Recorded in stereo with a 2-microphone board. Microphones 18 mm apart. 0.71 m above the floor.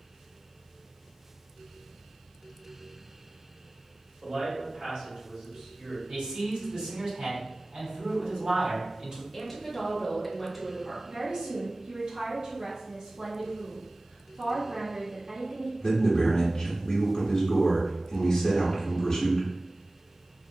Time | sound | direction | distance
4.2 | a man speaking | 65° right (ahead or behind) | 1.7 m
6.1 | a man speaking | 65° right (ahead or behind) | 1.7 m
9.3 | a woman speaking | 10° left (ahead or behind) | 0.8 m
11.1 | a woman speaking | 55° right (ahead or behind) | 0.7 m
15.8 | a man speaking | 35° left (ahead or behind) | 0.9 m